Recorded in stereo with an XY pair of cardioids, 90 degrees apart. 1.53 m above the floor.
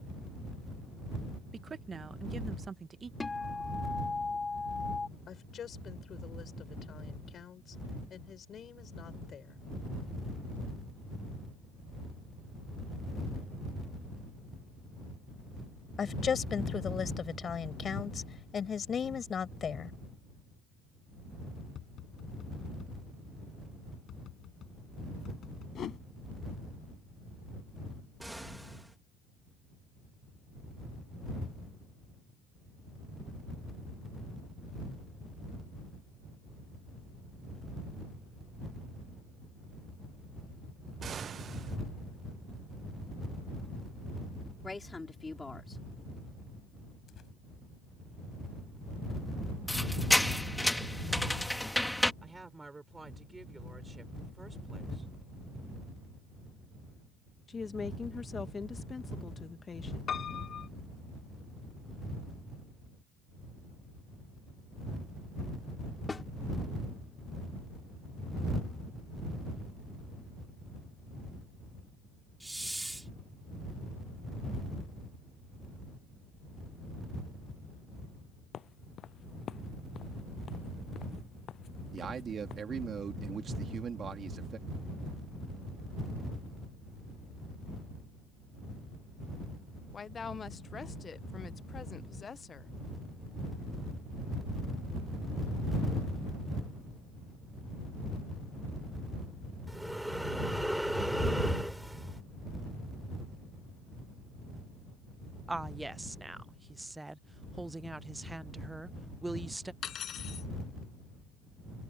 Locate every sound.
1.5 s a woman speaking: 45° right
3.2 s a guitar: 25° left
5.3 s a woman speaking: 60° left
16.0 s a woman speaking: 50° left
21.8 s tapping: 70° left
25.8 s a whoosh: 65° left
28.2 s an explosion: 10° right
41.0 s an explosion: 60° right
44.6 s a woman speaking: 20° left
47.1 s tearing paper: 70° left
49.7 s a squeak: 5° left
52.2 s a woman speaking: 25° right
57.5 s a woman speaking: 35° left
60.1 s a piano: 55° left
66.1 s a snare drum: 30° left
72.4 s a hiss: 15° right
78.5 s footsteps: 65° left
81.9 s a man speaking: 55° right
89.9 s a woman speaking: 40° left
99.7 s breathing: 5° right
105.5 s a woman speaking: 15° right
109.8 s cutlery clinking: 65° left